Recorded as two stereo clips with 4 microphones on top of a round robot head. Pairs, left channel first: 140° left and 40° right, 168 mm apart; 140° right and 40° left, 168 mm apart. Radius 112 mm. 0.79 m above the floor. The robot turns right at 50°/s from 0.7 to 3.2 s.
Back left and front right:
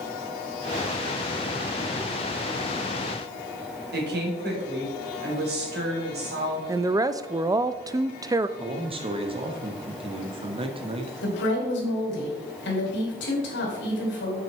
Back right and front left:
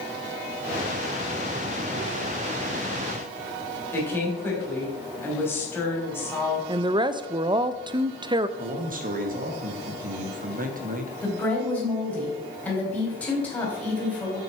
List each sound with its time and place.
3.9 s a woman speaking: 60° right, 3 m
6.7 s a woman speaking: 5° left, 0.5 m
8.6 s a man speaking: 10° left, 1.5 m
11.2 s a woman speaking: 140° left, 3 m